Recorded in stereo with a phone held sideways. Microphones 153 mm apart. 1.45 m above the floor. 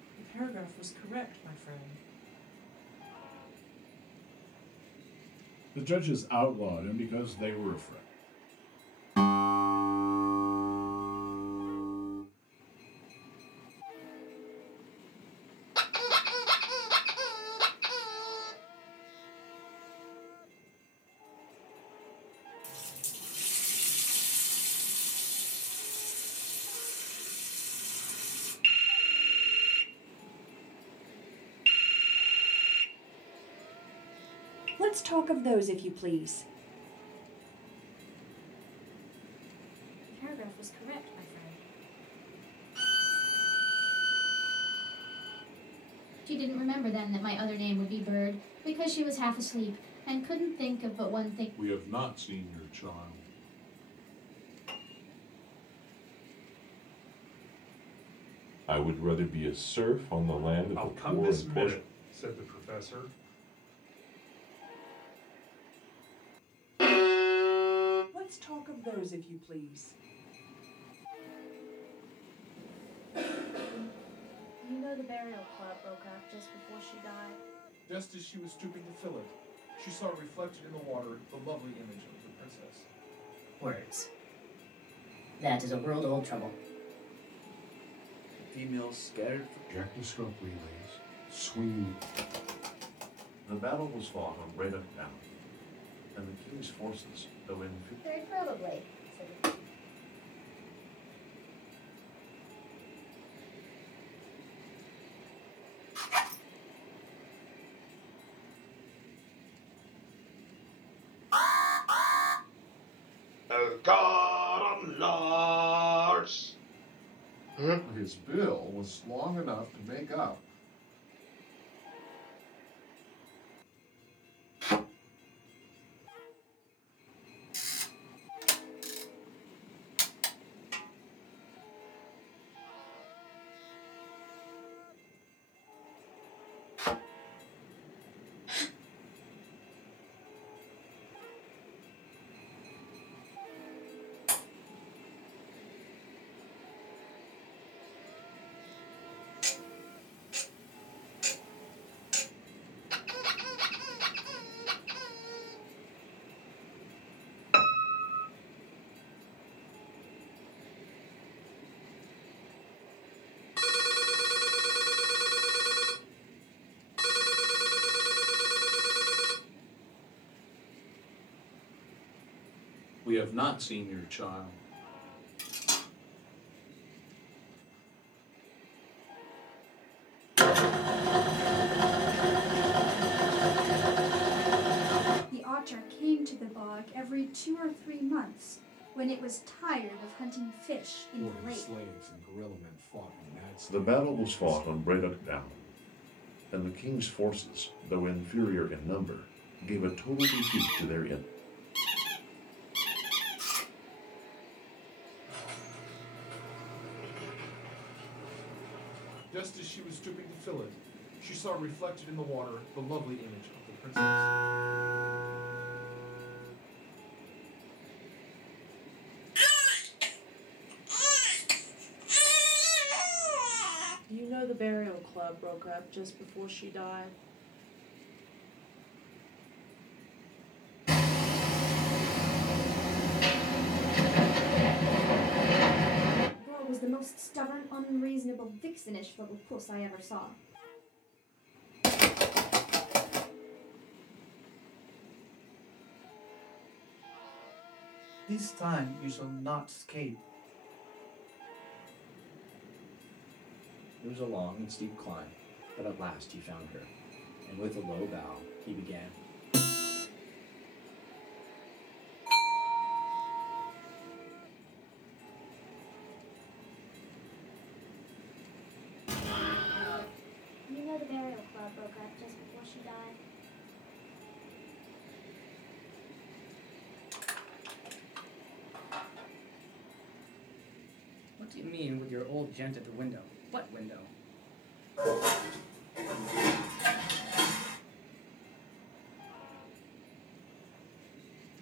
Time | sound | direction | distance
0.2 | a woman speaking | 65° right (ahead or behind) | 1.1 m
5.8 | a man speaking | 70° left (ahead or behind) | 0.9 m
9.2 | a guitar | centre (ahead or behind) | 2 m
15.8 | a squeak | 25° left (ahead or behind) | 0.5 m
22.6 | a running tap | 45° left (ahead or behind) | 0.8 m
28.6 | a phone ringing | 40° right (ahead or behind) | 0.9 m
34.8 | a woman speaking | 45° right (ahead or behind) | 0.5 m
40.1 | a woman speaking | 55° right (ahead or behind) | 1.4 m
42.8 | a violin | centre (ahead or behind) | 1.9 m
46.3 | a woman speaking | 30° right (ahead or behind) | 1.6 m
51.6 | a man speaking | 35° right (ahead or behind) | 1.0 m
54.7 | a piano | 10° left (ahead or behind) | 1.3 m
58.7 | a man speaking | 30° right (ahead or behind) | 0.8 m
60.8 | a man speaking | 5° right (ahead or behind) | 1.4 m
66.8 | a violin | 25° left (ahead or behind) | 0.7 m
68.1 | a woman speaking | 5° right (ahead or behind) | 1.1 m
72.6 | a cough | 30° right (ahead or behind) | 1.4 m
74.6 | a woman speaking | 15° left (ahead or behind) | 1.1 m
77.9 | a man speaking | 30° right (ahead or behind) | 1.4 m
83.6 | a man speaking | 25° right (ahead or behind) | 1.5 m
88.4 | a man speaking | 60° left (ahead or behind) | 0.6 m
89.7 | a man speaking | centre (ahead or behind) | 0.9 m
92.0 | a bird | 50° right (ahead or behind) | 0.7 m
93.5 | a man speaking | 5° right (ahead or behind) | 1.6 m
98.0 | a woman speaking | 20° left (ahead or behind) | 1.1 m
99.4 | tapping | 15° right (ahead or behind) | 1.4 m
106.0 | a zipper | 40° right (ahead or behind) | 1.4 m
111.3 | an alarm | 45° right (ahead or behind) | 1.5 m
113.5 | singing | 35° right (ahead or behind) | 0.6 m
117.8 | a man speaking | 20° right (ahead or behind) | 1.6 m
124.6 | a thud | 25° right (ahead or behind) | 1.5 m
127.5 | a camera shutter | 65° left (ahead or behind) | 0.6 m
130.7 | a snare drum | 40° right (ahead or behind) | 1.5 m
136.8 | a thud | 10° left (ahead or behind) | 0.8 m
138.5 | a gasp | 50° right (ahead or behind) | 1.2 m
144.3 | a pop | 65° right (ahead or behind) | 0.8 m
149.4 | ticking | centre (ahead or behind) | 1.1 m
152.9 | a squeak | 65° right (ahead or behind) | 0.6 m
157.5 | a piano | 75° right (ahead or behind) | 0.6 m
163.6 | a ringtone | 10° left (ahead or behind) | 1.4 m
173.0 | a man speaking | 5° left (ahead or behind) | 1.3 m
175.4 | cutlery clinking | 20° left (ahead or behind) | 0.8 m
180.4 | a drill | 25° right (ahead or behind) | 1.0 m
185.3 | a woman speaking | 20° right (ahead or behind) | 1.3 m
191.2 | a man speaking | 60° right (ahead or behind) | 1.3 m
193.7 | a man speaking | 65° left (ahead or behind) | 0.5 m
200.2 | a squeak | 35° left (ahead or behind) | 0.8 m
203.4 | chewing | 5° right (ahead or behind) | 1.5 m
205.3 | a squeak | 50° right (ahead or behind) | 1.1 m
209.3 | a man speaking | 25° left (ahead or behind) | 0.8 m
214.0 | a guitar | 5° right (ahead or behind) | 0.9 m
219.3 | a baby crying | 35° left (ahead or behind) | 0.6 m
224.1 | a woman speaking | 60° right (ahead or behind) | 0.6 m
230.9 | hammering | 75° left (ahead or behind) | 0.9 m
236.4 | a woman speaking | 40° left (ahead or behind) | 0.6 m
241.8 | a bird | 55° left (ahead or behind) | 0.6 m
248.3 | a man speaking | 40° right (ahead or behind) | 1.6 m
254.0 | a man speaking | 25° right (ahead or behind) | 1.0 m
259.5 | a guitar | 40° right (ahead or behind) | 1.1 m
262.3 | a bell | 10° left (ahead or behind) | 1.3 m
269.1 | an explosion | 45° left (ahead or behind) | 0.7 m
270.7 | a woman speaking | centre (ahead or behind) | 1.3 m
277.1 | crushing | 5° left (ahead or behind) | 1.8 m
281.4 | a man speaking | 80° right | 0.5 m
285.0 | dishes clattering | 25° left (ahead or behind) | 1.0 m